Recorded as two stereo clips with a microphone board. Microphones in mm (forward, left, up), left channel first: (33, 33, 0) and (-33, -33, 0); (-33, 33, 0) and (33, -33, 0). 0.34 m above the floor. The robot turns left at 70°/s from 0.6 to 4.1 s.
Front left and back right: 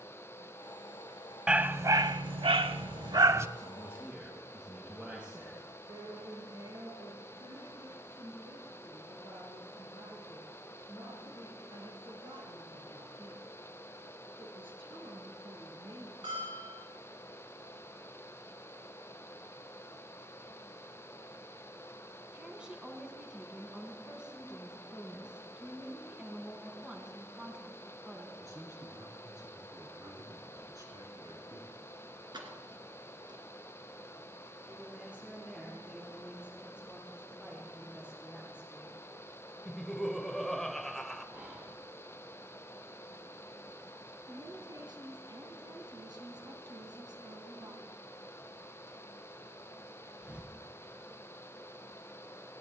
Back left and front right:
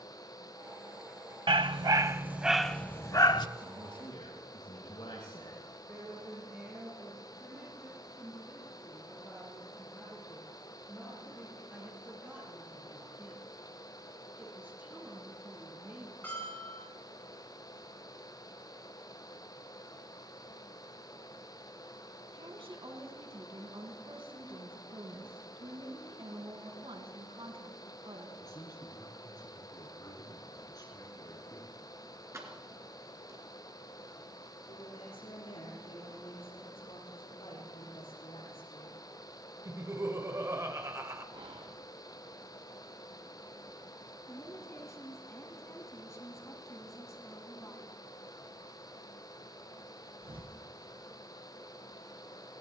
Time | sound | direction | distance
1.5 | a dog barking | 55° right | 0.6 m
3.6 | a man speaking | 170° right | 4 m
5.9 | a woman speaking | 120° right | 6 m
11.7 | a woman speaking | 115° right | 5 m
16.2 | a bell | 155° right | 9.5 m
22.3 | a woman speaking | 55° right | 3.5 m
28.4 | a man speaking | straight behind | 5.5 m
32.3 | keys jangling | 100° right | 3 m
34.7 | a woman speaking | 145° left | 8 m
39.6 | laughter | 40° right | 1.0 m
41.3 | whispering | 65° right | 2.5 m
44.3 | a woman speaking | 170° right | 2.5 m
50.2 | a thud | 55° right | 2.5 m